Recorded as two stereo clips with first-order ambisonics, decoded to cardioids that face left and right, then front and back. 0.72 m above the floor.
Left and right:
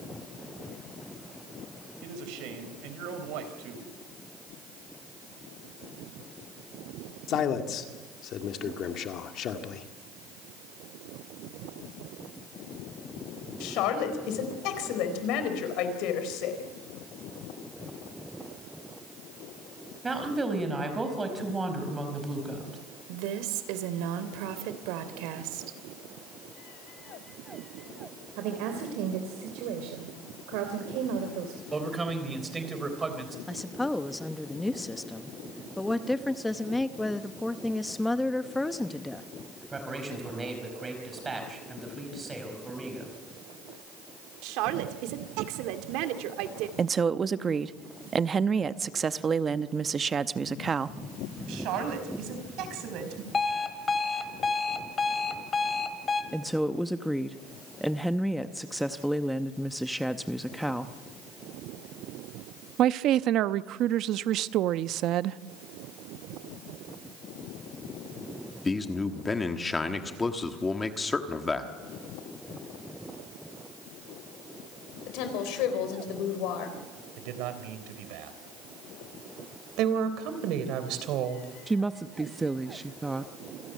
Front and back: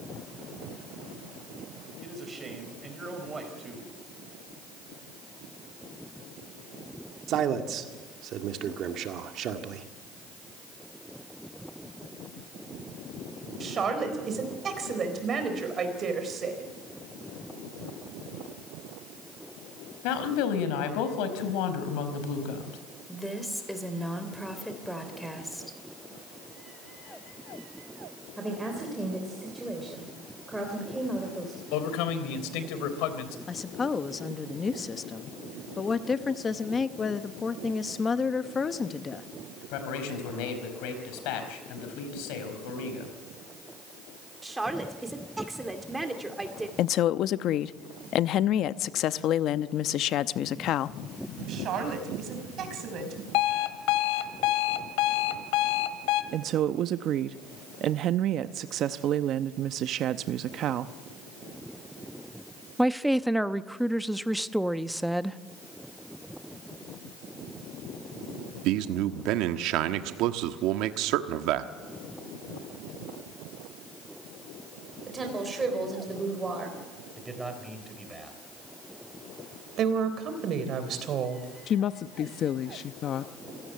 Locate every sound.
2.0 s a man speaking: 105° right, 4.5 m
7.3 s a man speaking: 135° left, 1.9 m
13.6 s a woman speaking: 115° left, 4 m
20.0 s a woman speaking: 10° right, 4 m
23.1 s a woman speaking: 90° right, 2.5 m
28.4 s a woman speaking: 95° right, 3 m
31.7 s a man speaking: 15° right, 3.5 m
33.5 s a woman speaking: 20° left, 0.8 m
39.6 s a man speaking: 15° right, 5 m
44.4 s a woman speaking: 95° right, 2 m
46.8 s a woman speaking: 25° right, 0.6 m
51.5 s a woman speaking: 130° right, 4 m
53.3 s an alarm clock: 15° left, 1.6 m
56.3 s a woman speaking: straight behind, 0.6 m
62.8 s a woman speaking: 90° right, 0.5 m
68.7 s a man speaking: 165° left, 1.2 m
75.1 s a woman speaking: 105° left, 4 m
77.2 s a man speaking: 95° right, 3.5 m
79.8 s a woman speaking: 125° right, 3 m
81.7 s a woman speaking: 15° right, 0.5 m